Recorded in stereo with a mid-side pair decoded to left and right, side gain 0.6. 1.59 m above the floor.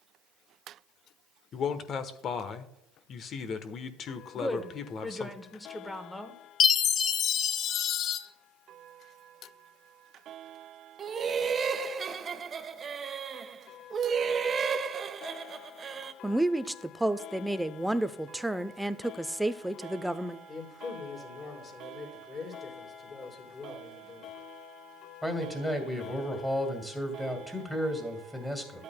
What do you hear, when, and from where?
1.5 s a man speaking: 45° left, 1.0 m
4.3 s a woman speaking: 10° left, 1.2 m
6.6 s a chime: 50° left, 0.7 m
11.0 s laughter: 35° right, 1.1 m
16.2 s a woman speaking: 5° right, 0.5 m
20.5 s a man speaking: 40° left, 5 m
25.2 s a man speaking: 5° left, 2.5 m